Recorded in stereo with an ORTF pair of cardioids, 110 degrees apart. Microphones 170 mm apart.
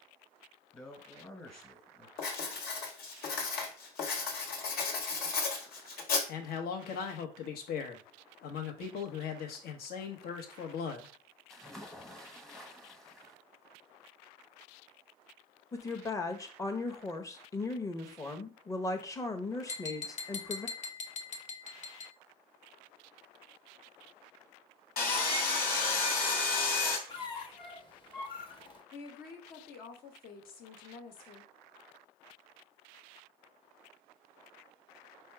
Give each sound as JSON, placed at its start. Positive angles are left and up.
{"t": 0.7, "sound": "a man speaking", "azimuth_deg": 20, "distance_m": 1.5}
{"t": 2.2, "sound": "writing", "azimuth_deg": 65, "distance_m": 1.4}
{"t": 6.3, "sound": "a man speaking", "azimuth_deg": 70, "distance_m": 1.0}
{"t": 11.5, "sound": "a splash", "azimuth_deg": 5, "distance_m": 0.8}
{"t": 15.7, "sound": "a woman speaking", "azimuth_deg": 20, "distance_m": 0.8}
{"t": 19.7, "sound": "tapping", "azimuth_deg": 45, "distance_m": 0.8}
{"t": 25.0, "sound": "sawing", "azimuth_deg": 65, "distance_m": 1.6}
{"t": 27.1, "sound": "a squeak", "azimuth_deg": 30, "distance_m": 1.1}
{"t": 28.9, "sound": "a woman speaking", "azimuth_deg": 60, "distance_m": 1.3}